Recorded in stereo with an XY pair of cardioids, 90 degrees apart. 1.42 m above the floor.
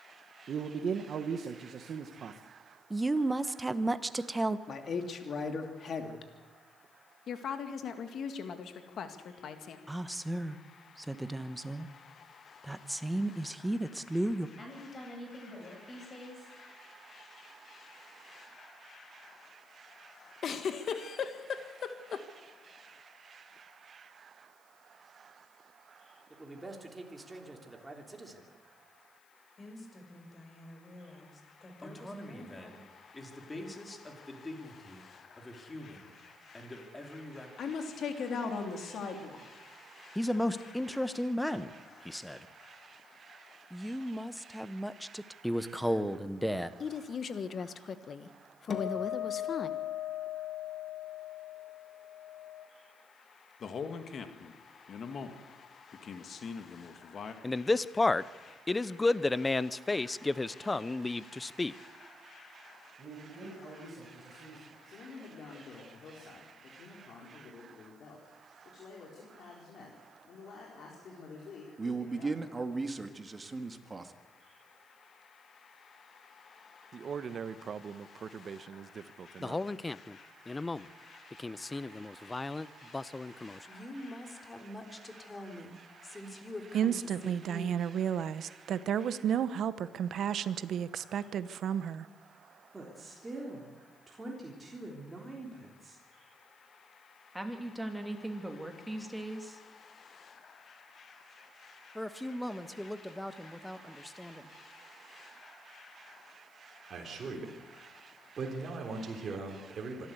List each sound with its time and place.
0.5 s a man speaking: 60° right, 1.4 m
2.9 s a woman speaking: 15° right, 1.1 m
4.7 s a man speaking: 55° left, 2.5 m
7.3 s a woman speaking: 65° left, 2 m
9.9 s a woman speaking: 10° right, 1.2 m
14.6 s a woman speaking: 30° left, 9.5 m
20.4 s a giggle: 55° left, 1.6 m
26.3 s a man speaking: 15° right, 3.5 m
29.6 s a woman speaking: 35° left, 6 m
31.8 s a man speaking: 20° left, 4 m
37.6 s a woman speaking: 65° left, 3.5 m
40.1 s a man speaking: 5° left, 1.0 m
43.7 s a woman speaking: straight ahead, 1.0 m
45.4 s a man speaking: straight ahead, 1.2 m
46.8 s a woman speaking: 50° left, 1.4 m
48.7 s a guitar: 45° left, 1.9 m
53.6 s a man speaking: 55° left, 1.9 m
57.4 s a man speaking: 20° left, 0.7 m
63.0 s a man speaking: 30° right, 6 m
64.8 s a man speaking: 65° left, 4.5 m
71.8 s a man speaking: 30° right, 1.9 m
76.9 s a man speaking: 50° right, 1.1 m
79.4 s a man speaking: 20° left, 0.7 m
83.7 s a woman speaking: 20° left, 3.5 m
86.7 s a woman speaking: 70° right, 1.0 m
92.7 s a woman speaking: 25° right, 3.5 m
97.3 s a woman speaking: 5° right, 3 m
102.0 s a woman speaking: 5° left, 1.4 m
106.9 s a man speaking: 50° right, 3.5 m